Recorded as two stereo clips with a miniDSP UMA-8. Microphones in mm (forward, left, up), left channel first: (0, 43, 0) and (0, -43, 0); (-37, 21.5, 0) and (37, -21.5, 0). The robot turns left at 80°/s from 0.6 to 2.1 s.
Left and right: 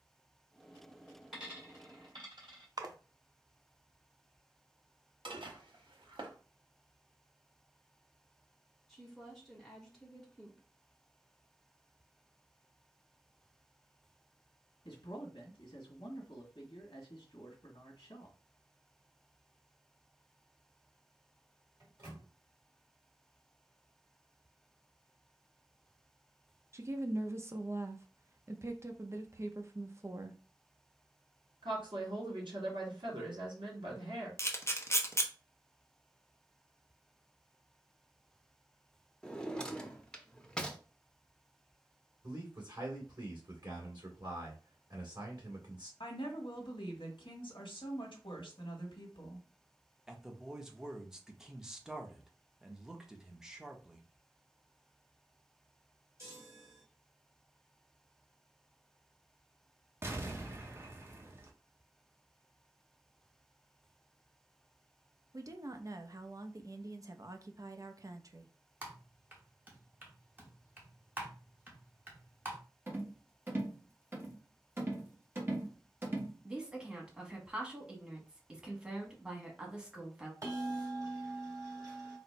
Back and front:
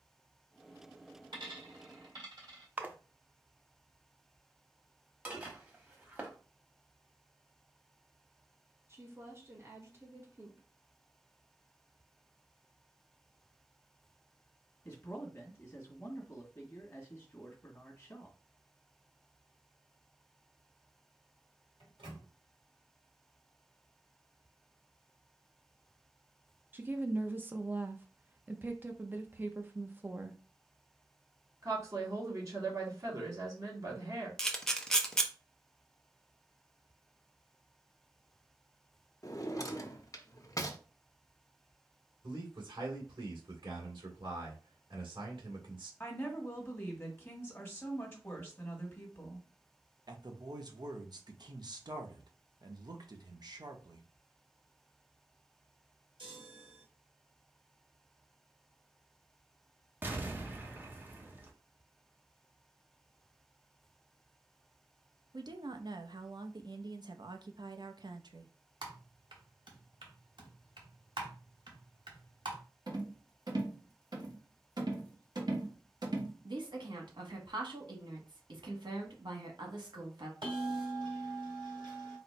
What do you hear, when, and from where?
1.3 s a dropped coin: 5° right, 1.4 m; by 2.7 s 65° right, 1.4 m
2.8 s a splash: 95° right, 0.5 m
5.2 s dishes clattering: 100° right, 1.0 m
8.9 s a woman speaking: straight ahead, 1.0 m
14.8 s a man speaking: 90° left, 1.7 m
21.8 s a microwave: 40° right, 1.9 m
26.7 s a woman speaking: 80° right, 0.5 m
31.6 s a woman speaking: 75° right, 2 m
34.4 s a camera shutter: 75° left, 0.6 m
39.2 s a drawer: 165° left, 0.6 m
42.2 s a man speaking: 55° right, 2 m
46.0 s a woman speaking: 90° left, 1.5 m
50.1 s a man speaking: 10° right, 0.8 m
56.2 s a chime: 40° right, 2.5 m
60.0 s an explosion: 70° right, 0.8 m
65.3 s a woman speaking: 50° right, 0.5 m
68.8 s typing on a keyboard: 25° right, 0.9 m
72.9 s a rattle: 30° right, 1.1 m
76.5 s a woman speaking: 10° right, 1.3 m
80.4 s a bell: 40° right, 1.5 m